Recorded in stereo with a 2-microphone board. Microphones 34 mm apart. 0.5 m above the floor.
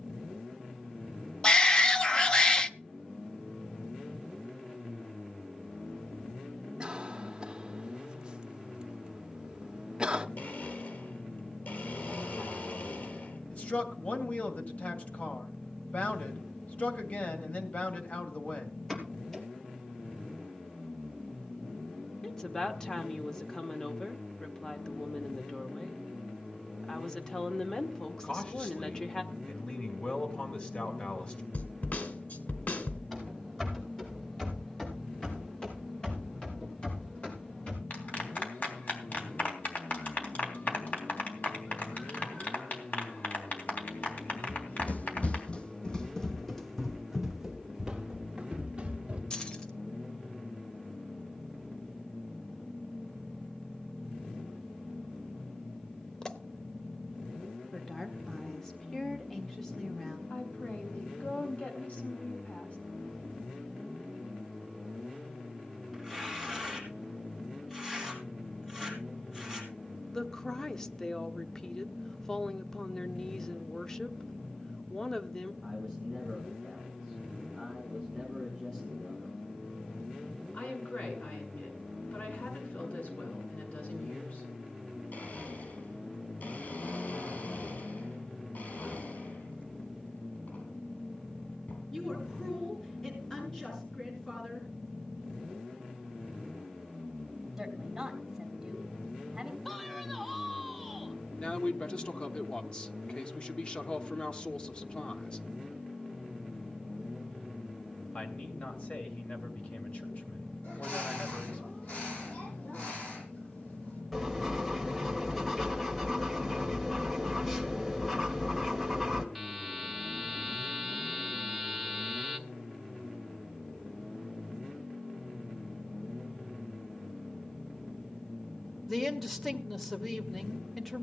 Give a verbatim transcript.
Struck one wheel of the detached car, bounded, struck again, and then bounded out of the way. It's about time you was a-comin' over, replied the woman in the doorway. I was a-telling the men folks this morning that you had... and leaning well upon the stout baluster. Christ, they all repeated, falling upon their knees in worship. One of them, I was never a callous. I was never a jesting lover. I am gray, I admit, but I haven't felt as well in a dozen years. You are cruel and unjust, grandfather. Certainly not, said the Duke. Having fire in the hole! Now we'd better stock up at once, in case we should be shut off from our source of supplies. I need not say he never became a churchman, or that I never expected. The indistinctness of evening interrupted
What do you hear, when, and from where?
1.4 s a shout: 30° left (ahead or behind), 0.8 m
6.8 s a cough: 25° right (ahead or behind), 1.2 m
10.4 s a blender: 80° left, 3 m
13.5 s a man speaking: 55° left (ahead or behind), 2 m
18.9 s a pop: 10° left (ahead or behind), 3 m
22.2 s a woman speaking: 25° left (ahead or behind), 1.3 m
28.2 s a man speaking: 35° left (ahead or behind), 2 m
31.5 s a snare drum: 70° left (ahead or behind), 2.0 m
33.1 s running footsteps: 10° left (ahead or behind), 7 m; by 37.8 s 45° left (ahead or behind), 4.5 m
37.9 s a clap: 65° left (ahead or behind), 3.5 m
44.5 s running footsteps: 60° left (ahead or behind), 1.2 m; by 49.2 s 20° right (ahead or behind), 2.5 m
49.3 s keys jangling: 30° left (ahead or behind), 1.1 m
56.2 s a pop: 25° left (ahead or behind), 0.9 m
57.7 s a woman speaking: 15° left (ahead or behind), 1.2 m
60.3 s a woman speaking: 55° left (ahead or behind), 4 m
65.9 s tearing paper: 10° left (ahead or behind), 4 m
70.1 s a woman speaking: 20° left (ahead or behind), 0.7 m
75.6 s a man speaking: 20° left (ahead or behind), 4 m
80.5 s a woman speaking: 75° left (ahead or behind), 6.5 m
85.1 s a blender: 70° left (ahead or behind), 4.5 m
91.9 s a woman speaking: 20° left (ahead or behind), 6.5 m
97.6 s a woman speaking: 10° right (ahead or behind), 3.5 m
99.7 s a man speaking: 5° left (ahead or behind), 1.1 m
101.4 s a man speaking: 35° left (ahead or behind), 1.0 m
108.1 s a man speaking: 55° left (ahead or behind), 2.5 m
110.6 s a bird: 80° left, 7.5 m
114.1 s writing: 5° left (ahead or behind), 2 m
119.3 s a buzzer: 5° left (ahead or behind), 1.3 m
128.9 s a man speaking: 5° left (ahead or behind), 1.8 m